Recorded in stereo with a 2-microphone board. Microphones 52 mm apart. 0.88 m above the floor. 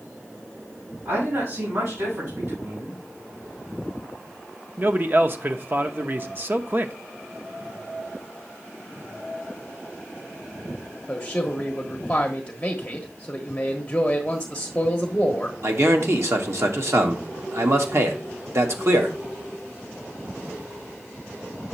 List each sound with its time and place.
1.1 s a man speaking: 50° right (ahead or behind), 6.5 m; by 3.0 s 65° right (ahead or behind), 6.5 m
4.8 s a man speaking: 45° right (ahead or behind), 0.7 m
11.1 s a man speaking: 15° left (ahead or behind), 1.1 m
15.6 s a man speaking: 65° right (ahead or behind), 1.3 m